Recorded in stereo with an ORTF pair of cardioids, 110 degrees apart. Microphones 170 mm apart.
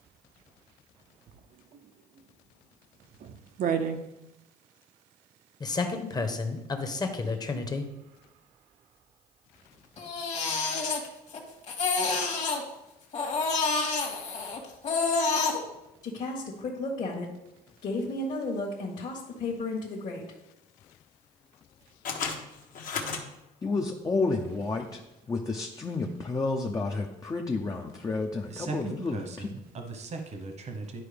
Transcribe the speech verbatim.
Writing. The second person of the secular Trinity. She cast a quick look at it, gave me another look, and tossed the paper into the grate. It was all in white, with a string of pearls about her pretty round throat and a couple of little... The second person of the secular Trinity.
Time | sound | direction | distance
1.3 | writing | 55° right | 0.7 m
5.6 | a man speaking | 25° left | 1.0 m
10.0 | a baby crying | 45° left | 1.6 m
16.0 | a woman speaking | 45° left | 1.5 m
22.1 | scissors | 55° left | 1.2 m
23.6 | a man speaking | 20° left | 0.6 m
28.5 | a man speaking | 40° right | 1.1 m